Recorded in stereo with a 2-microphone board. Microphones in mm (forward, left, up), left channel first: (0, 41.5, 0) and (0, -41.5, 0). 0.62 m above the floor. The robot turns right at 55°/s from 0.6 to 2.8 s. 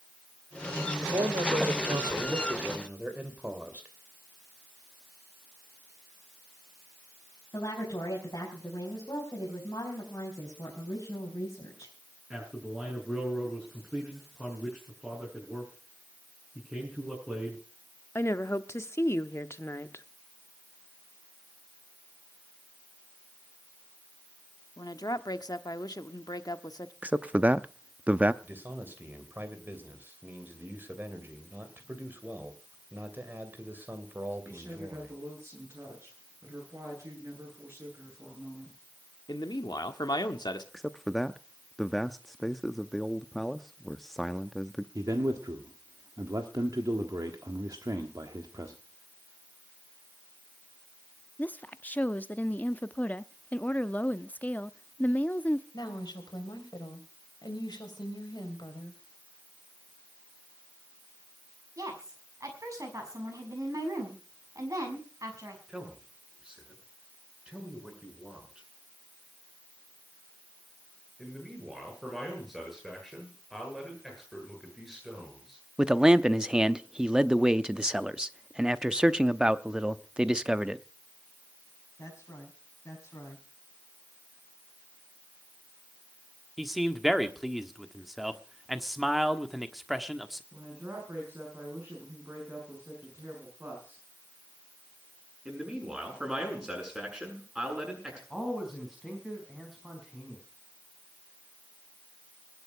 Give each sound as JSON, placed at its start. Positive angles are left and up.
{"t": 1.0, "sound": "a man speaking", "azimuth_deg": -120, "distance_m": 3.0}
{"t": 7.5, "sound": "a woman speaking", "side_deg": 45, "distance_m": 5.0}
{"t": 12.3, "sound": "a man speaking", "side_deg": -10, "distance_m": 5.5}
{"t": 18.1, "sound": "a woman speaking", "side_deg": 30, "distance_m": 0.9}
{"t": 24.8, "sound": "a woman speaking", "side_deg": 50, "distance_m": 1.0}
{"t": 27.0, "sound": "a man speaking", "side_deg": -20, "distance_m": 0.5}
{"t": 28.4, "sound": "a man speaking", "side_deg": -25, "distance_m": 3.0}
{"t": 34.5, "sound": "a woman speaking", "side_deg": -30, "distance_m": 9.5}
{"t": 39.3, "sound": "a man speaking", "side_deg": 55, "distance_m": 1.2}
{"t": 40.7, "sound": "a man speaking", "side_deg": 0, "distance_m": 0.6}
{"t": 45.0, "sound": "a man speaking", "side_deg": -50, "distance_m": 1.4}
{"t": 51.4, "sound": "a woman speaking", "side_deg": 20, "distance_m": 0.6}
{"t": 55.7, "sound": "a woman speaking", "side_deg": 55, "distance_m": 4.0}
{"t": 61.8, "sound": "a woman speaking", "side_deg": -40, "distance_m": 6.0}
{"t": 65.7, "sound": "a man speaking", "side_deg": -10, "distance_m": 7.0}
{"t": 71.2, "sound": "a man speaking", "side_deg": 0, "distance_m": 8.0}
{"t": 75.8, "sound": "a man speaking", "side_deg": -10, "distance_m": 0.6}
{"t": 82.0, "sound": "a man speaking", "side_deg": 35, "distance_m": 6.0}
{"t": 86.6, "sound": "a man speaking", "side_deg": 0, "distance_m": 1.3}
{"t": 90.5, "sound": "a woman speaking", "side_deg": -25, "distance_m": 6.5}
{"t": 95.5, "sound": "a man speaking", "side_deg": -10, "distance_m": 7.5}
{"t": 98.3, "sound": "a man speaking", "side_deg": -5, "distance_m": 4.5}